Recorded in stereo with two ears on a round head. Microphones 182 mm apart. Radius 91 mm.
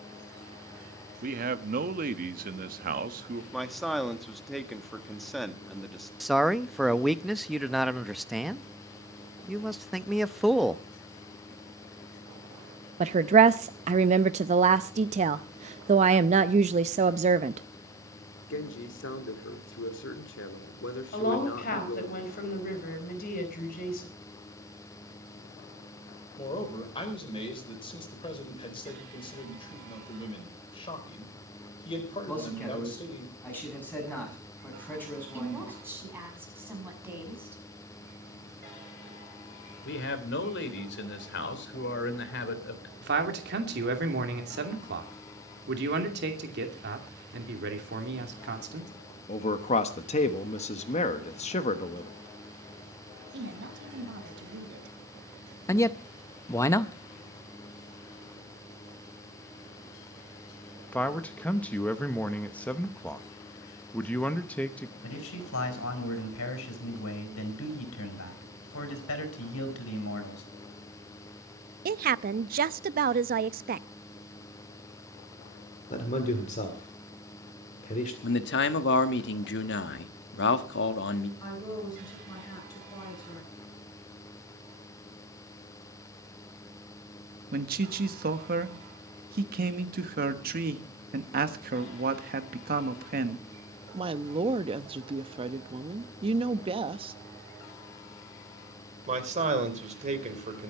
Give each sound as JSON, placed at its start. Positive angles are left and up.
{"t": 1.2, "sound": "a man speaking", "side_deg": -45, "distance_m": 0.9}
{"t": 3.5, "sound": "a man speaking", "side_deg": 0, "distance_m": 1.3}
{"t": 6.2, "sound": "a man speaking", "side_deg": 0, "distance_m": 0.5}
{"t": 13.0, "sound": "a woman speaking", "side_deg": -35, "distance_m": 0.5}
{"t": 18.5, "sound": "a man speaking", "side_deg": 65, "distance_m": 2.0}
{"t": 21.1, "sound": "a woman speaking", "side_deg": 45, "distance_m": 4.5}
{"t": 26.4, "sound": "a man speaking", "side_deg": 25, "distance_m": 4.0}
{"t": 32.3, "sound": "a man speaking", "side_deg": 10, "distance_m": 8.0}
{"t": 35.3, "sound": "a woman speaking", "side_deg": -10, "distance_m": 6.0}
{"t": 39.9, "sound": "a man speaking", "side_deg": 60, "distance_m": 3.0}
{"t": 43.0, "sound": "a man speaking", "side_deg": -55, "distance_m": 2.5}
{"t": 49.3, "sound": "a man speaking", "side_deg": 35, "distance_m": 1.2}
{"t": 53.3, "sound": "a woman speaking", "side_deg": -60, "distance_m": 3.5}
{"t": 55.7, "sound": "a man speaking", "side_deg": 15, "distance_m": 0.6}
{"t": 60.9, "sound": "a man speaking", "side_deg": 5, "distance_m": 0.8}
{"t": 65.0, "sound": "a man speaking", "side_deg": 75, "distance_m": 4.5}
{"t": 71.8, "sound": "a woman speaking", "side_deg": -45, "distance_m": 0.5}
{"t": 75.9, "sound": "a man speaking", "side_deg": 35, "distance_m": 2.0}
{"t": 78.2, "sound": "a man speaking", "side_deg": 60, "distance_m": 1.4}
{"t": 81.4, "sound": "a woman speaking", "side_deg": 20, "distance_m": 9.5}
{"t": 87.5, "sound": "a man speaking", "side_deg": -45, "distance_m": 1.4}
{"t": 93.9, "sound": "a woman speaking", "side_deg": -25, "distance_m": 0.7}
{"t": 99.1, "sound": "a man speaking", "side_deg": -35, "distance_m": 3.0}